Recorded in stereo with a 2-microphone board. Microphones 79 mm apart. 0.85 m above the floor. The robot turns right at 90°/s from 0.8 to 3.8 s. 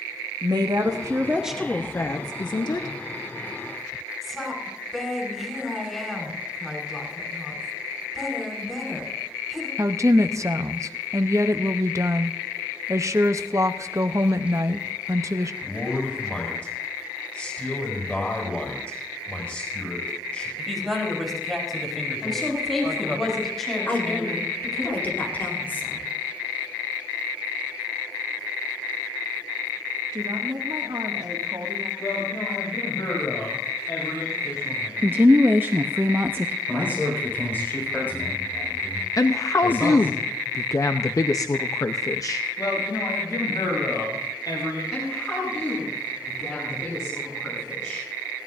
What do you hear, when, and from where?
0.4 s a woman speaking: 65° right, 1.0 m; by 2.9 s 120° left, 1.0 m
4.2 s a woman speaking: 5° left (ahead or behind), 4.5 m
9.8 s a woman speaking: 40° right (ahead or behind), 0.6 m
15.6 s a man speaking: 20° left (ahead or behind), 6 m
20.6 s a man speaking: centre (ahead or behind), 3.5 m
22.2 s a woman speaking: 10° left (ahead or behind), 5 m
23.9 s a woman speaking: 25° left (ahead or behind), 3.5 m
30.1 s a woman speaking: 65° right (ahead or behind), 1.8 m
32.0 s a man speaking: 55° left (ahead or behind), 5.5 m
35.0 s a woman speaking: 25° right (ahead or behind), 0.6 m
36.7 s a man speaking: 25° left (ahead or behind), 4 m
39.2 s a woman speaking: 45° left (ahead or behind), 0.6 m
42.6 s a man speaking: 55° left (ahead or behind), 6.5 m
44.9 s a woman speaking: 30° left (ahead or behind), 7 m